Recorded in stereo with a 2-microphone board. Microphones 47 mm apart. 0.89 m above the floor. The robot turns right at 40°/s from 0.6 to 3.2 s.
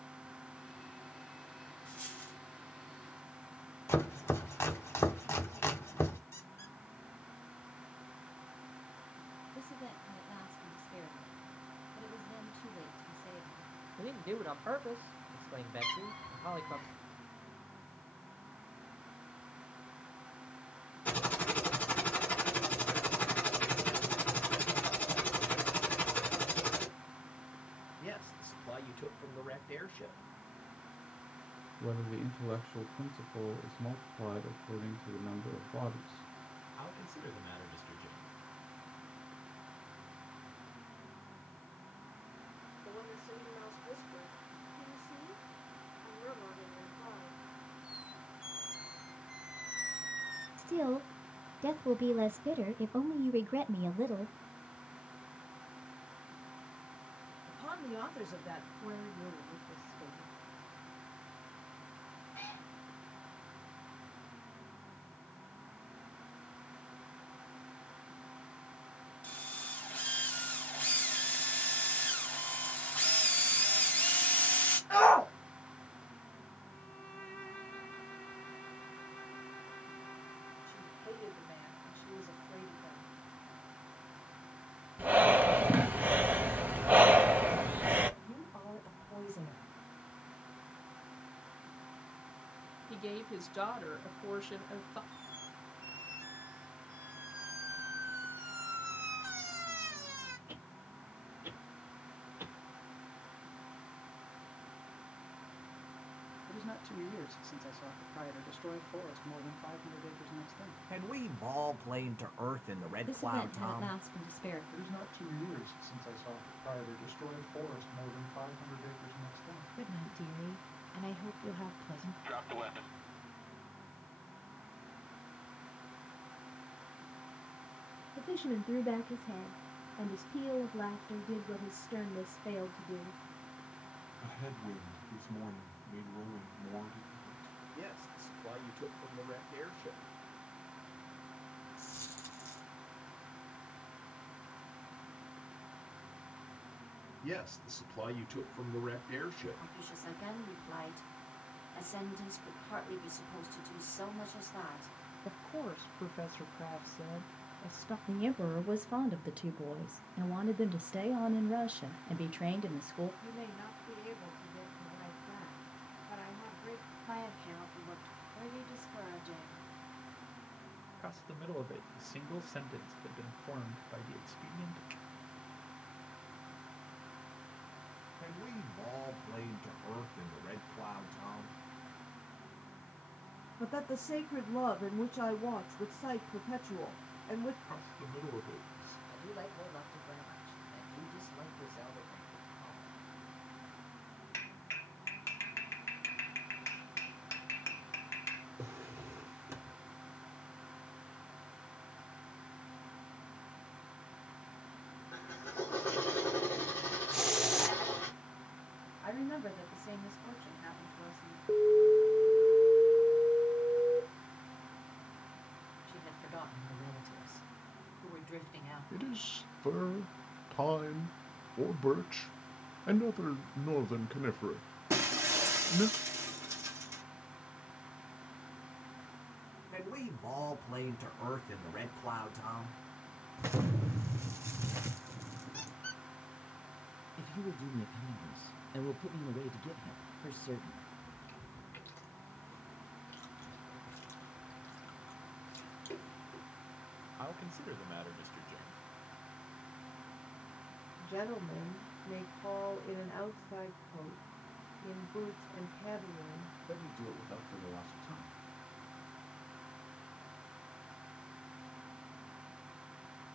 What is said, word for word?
This event can at last be despaired of, but it was then too late to be saved. We didn't do it on purpose, exclaimed Betsy, and Polly cooked. Yes, the supply you took from the wrecked airship. Whether the intellectual principle is multiplied according to the number of bodies. I'll consider the matter, Mister J. But when the Singing Mouse whispered, "Can you see?" I murmured in reply, "Still, death will be less bitter if only you regret me a little." Upon the authors of that word you will look this favor. She hated the man, and she was afraid of him. You are a poisoner. He gave his daughter a portion of th- It is not two years since I saw a proprietor destroy a forest more than five hundred acres in extent. And we vol-planed to Earth in the Red this Cloud, event Tom. Had at last been despaired. It is not two years since I saw a proprietor destroy a forest more than five hundred acres in extent. Good night, dearie, and I hope you'll have pleasant... Drop the weapon. The fisherman threw back his head, and his peal of laughter did what his sternness failed to do. A headwind this morning made rowing more difficult. Yes, the supply you took from the wrecked airship. Yes, the supply you took from the wrecked airship. Confucius again replied, "A sentence could hardly be supposed to do so much as that." Of course, Professor Kraft said. The Emperor was fond of the two boys and wanted them to stay on in Russia and be trained in the school. You may not be able to get to White Flat, but I have great... My account looked pretty discouraging. Across the middle of it, a single sentence had been formed by the expedient... Can we vol-plane to Earth in the Red Cloud, Tom? But that the sacred love in which I once would cite perpetual, and with... Across the middle of it. I do like Lord Lufton very much, and I do dislike Griselda Greenwood. Oh. I remember that the same misfortune happened to us in... She had forgotten her relatives, who were drifting out. It is fir, pine, or birch, and other northern conifera. No. Can we vol-plane to Earth in the Red Cloud, Tom? If you will do me a kindness, and will put me in a way to get him, for certain. I'll consider the matter, Mister J. Gentlemen may call in an outside coat, in boots and pantaloons. Let me do it without further loss of time.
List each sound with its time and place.
1.9 s a dropped coin: 20° left (ahead or behind), 2.5 m; by 2.4 s 45° left (ahead or behind), 2.5 m
3.9 s chopping: 60° left (ahead or behind), 0.7 m
6.3 s a squeak: 65° left (ahead or behind), 1.0 m
9.6 s a woman speaking: 30° left (ahead or behind), 1.4 m
14.0 s a man speaking: 40° right (ahead or behind), 0.7 m
15.8 s a cat meowing: 20° left (ahead or behind), 1.8 m
21.1 s typing on a keyboard: 35° left (ahead or behind), 2 m
28.0 s a man speaking: 30° left (ahead or behind), 1.0 m
31.8 s a man speaking: 5° right (ahead or behind), 0.5 m
36.8 s a man speaking: 80° left, 2.5 m
42.9 s a woman speaking: 80° left, 2 m
47.8 s a squeak: 15° right (ahead or behind), 0.7 m
50.6 s a woman speaking: 50° right (ahead or behind), 0.5 m
57.5 s a woman speaking: 15° right (ahead or behind), 1.0 m
58.8 s a woman speaking: 70° right (ahead or behind), 0.8 m
62.3 s a cat meowing: 45° left (ahead or behind), 2.5 m
69.2 s a drill: 35° left (ahead or behind), 0.8 m
74.9 s a shout: 30° left (ahead or behind), 1.4 m
76.7 s a violin: 20° left (ahead or behind), 0.9 m
80.7 s a woman speaking: 50° left (ahead or behind), 2.5 m
85.0 s breathing: 40° right (ahead or behind), 0.6 m
88.2 s a woman speaking: 65° left (ahead or behind), 2.5 m
92.9 s a woman speaking: 5° left (ahead or behind), 0.8 m
95.1 s a squeak: 65° right (ahead or behind), 1.3 m
100.5 s a whoosh: 55° right (ahead or behind), 1.0 m
106.5 s a man speaking: 15° left (ahead or behind), 1.2 m
110.9 s a man speaking: 55° right (ahead or behind), 0.5 m
113.1 s a woman speaking: 35° left (ahead or behind), 0.8 m
114.7 s a man speaking: 65° left (ahead or behind), 2 m
119.8 s a woman speaking: 20° left (ahead or behind), 0.6 m
122.2 s a man speaking: 15° right (ahead or behind), 0.7 m
128.2 s a woman speaking: 45° left (ahead or behind), 0.7 m
134.2 s a man speaking: 40° left (ahead or behind), 2.5 m
137.7 s a man speaking: 40° right (ahead or behind), 1.2 m
141.8 s a dropped coin: 65° left (ahead or behind), 1.6 m
147.2 s a man speaking: 20° left (ahead or behind), 1.7 m
149.6 s a woman speaking: 45° left (ahead or behind), 2.5 m
155.2 s a woman speaking: 45° left (ahead or behind), 0.5 m
158.1 s a woman speaking: 30° right (ahead or behind), 0.8 m
163.2 s a woman speaking: 50° left (ahead or behind), 1.6 m
167.1 s a woman speaking: 30° right (ahead or behind), 1.2 m
171.0 s a man speaking: 5° left (ahead or behind), 0.6 m
174.9 s a finger snap: 30° right (ahead or behind), 0.7 m
178.2 s a man speaking: 25° left (ahead or behind), 1.0 m
183.6 s a woman speaking: 65° left (ahead or behind), 0.7 m
187.7 s a man speaking: 45° left (ahead or behind), 3 m
189.1 s a man speaking: 30° left (ahead or behind), 1.3 m
194.3 s a clap: 75° left (ahead or behind), 1.2 m
198.6 s a drawer: 75° right (ahead or behind), 1.0 m
205.1 s a drill: 60° left (ahead or behind), 2.5 m
207.1 s a hiss: 15° right (ahead or behind), 0.6 m
209.0 s a woman speaking: 50° left (ahead or behind), 2 m
211.5 s an alarm: 25° right (ahead or behind), 0.8 m
215.9 s a woman speaking: 35° left (ahead or behind), 2.0 m
218.9 s a man speaking: 15° left (ahead or behind), 0.5 m
224.9 s breaking glass: 70° right (ahead or behind), 0.8 m
229.7 s a man speaking: 75° left (ahead or behind), 3 m
233.4 s an explosion: 65° right (ahead or behind), 0.5 m
235.5 s a squeak: 35° left (ahead or behind), 1.5 m
237.2 s a man speaking: 30° left (ahead or behind), 0.5 m
241.0 s chewing: 60° left (ahead or behind), 2.5 m
247.2 s a man speaking: 60° right (ahead or behind), 0.6 m
251.0 s a woman speaking: 60° left (ahead or behind), 1.5 m
256.7 s a man speaking: 40° left (ahead or behind), 1.5 m